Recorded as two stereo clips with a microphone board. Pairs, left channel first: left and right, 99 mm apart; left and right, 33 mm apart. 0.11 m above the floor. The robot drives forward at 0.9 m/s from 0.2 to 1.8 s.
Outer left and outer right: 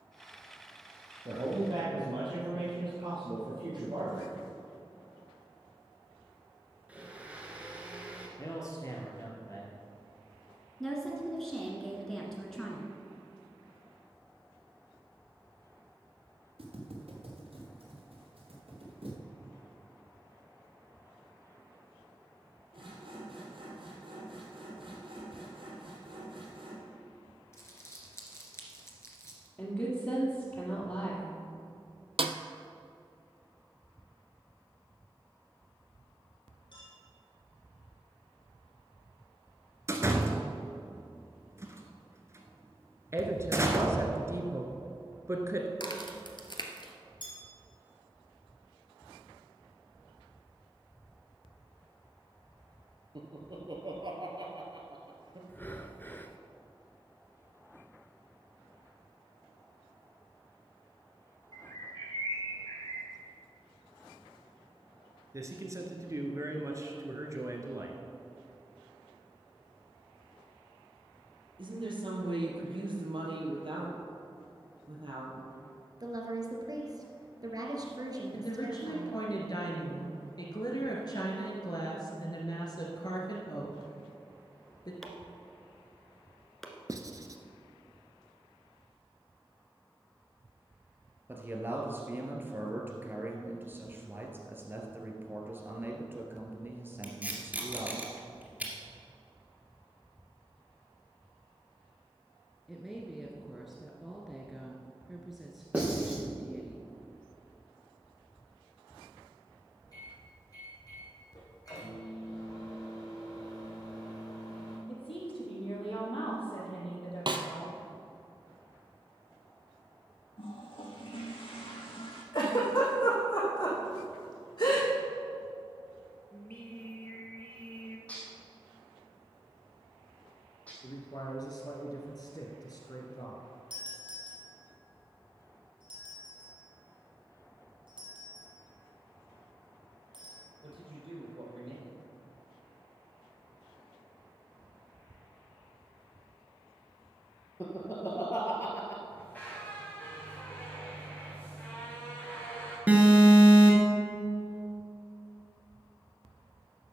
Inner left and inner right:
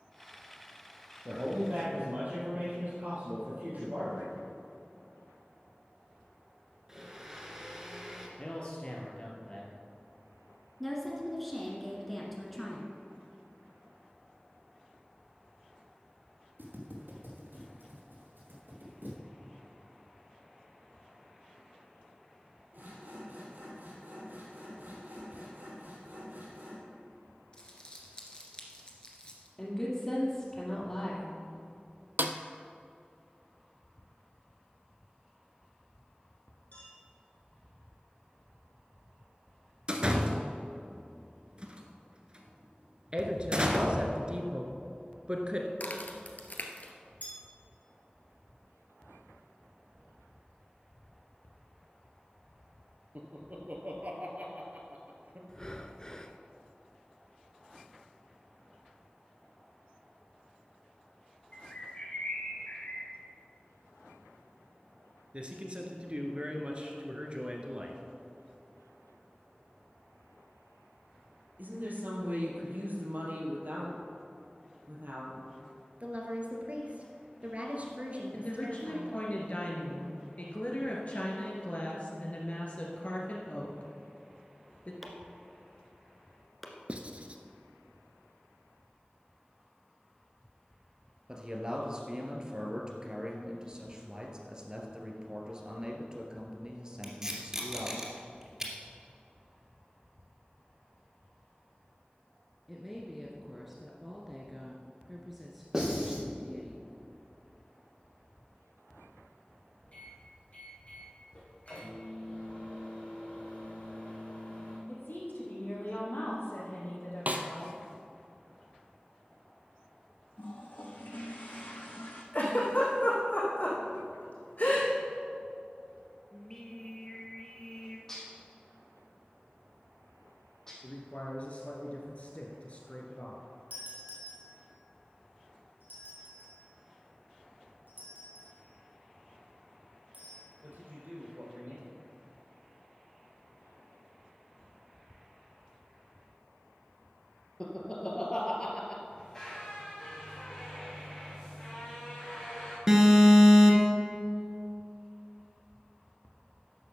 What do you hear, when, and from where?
1.2 s a man speaking: 55° right (ahead or behind), 3 m; by 4.4 s 50° right (ahead or behind), 3.5 m
6.9 s a blender: 15° right (ahead or behind), 2.0 m
8.4 s a man speaking: 35° left (ahead or behind), 2.5 m
10.8 s a woman speaking: 5° left (ahead or behind), 1.6 m
16.6 s footsteps: 85° right, 3 m; by 19.2 s 70° right (ahead or behind), 5.5 m
22.7 s sawing: 65° right (ahead or behind), 3.5 m
27.5 s crumpling: 30° left (ahead or behind), 2 m
29.6 s a woman speaking: 25° left (ahead or behind), 2.5 m
32.2 s a snare drum: 70° right (ahead or behind), 0.7 m
36.7 s a clink: 55° left (ahead or behind), 3 m
39.9 s a door slam: 30° right (ahead or behind), 1.3 m
43.1 s a woman speaking: 30° right (ahead or behind), 1.5 m
45.8 s a crack: 50° left (ahead or behind), 1.3 m
47.2 s a bell: 55° left (ahead or behind), 2.5 m
53.1 s laughter: 55° right (ahead or behind), 2 m
55.5 s breathing: 20° left (ahead or behind), 0.8 m
61.5 s a bird: 45° left (ahead or behind), 1.1 m
65.3 s a man speaking: 35° right (ahead or behind), 1.6 m
71.6 s a woman speaking: 60° right (ahead or behind), 3 m
76.0 s a woman speaking: 45° right (ahead or behind), 2 m
78.3 s a woman speaking: 45° left (ahead or behind), 1.9 m
85.0 s chopping: centre (ahead or behind), 1.4 m
86.9 s writing: 40° right (ahead or behind), 0.9 m
91.3 s a man speaking: 20° right (ahead or behind), 2 m
97.0 s tape being pulled: 15° right (ahead or behind), 2 m
102.7 s a woman speaking: 5° right (ahead or behind), 1.3 m
105.7 s writing: 15° right (ahead or behind), 4.5 m
109.9 s a microwave: 40° left (ahead or behind), 4 m
114.9 s a woman speaking: 70° left (ahead or behind), 3.5 m
117.3 s a snare drum: 50° right (ahead or behind), 1.0 m
120.4 s a toilet flushing: 65° left (ahead or behind), 2.0 m
122.3 s a giggle: 50° left (ahead or behind), 4 m
126.3 s singing: 20° left (ahead or behind), 2 m
128.1 s dishes clattering: 15° left (ahead or behind), 3.5 m
130.8 s a man speaking: 40° left (ahead or behind), 1.4 m
133.7 s a doorbell: 60° right (ahead or behind), 4 m
140.6 s a man speaking: 70° right (ahead or behind), 4.5 m
147.6 s laughter: 25° left (ahead or behind), 2 m
149.1 s a squeak: 15° left (ahead or behind), 3.5 m
152.9 s an alarm: 15° right (ahead or behind), 1.8 m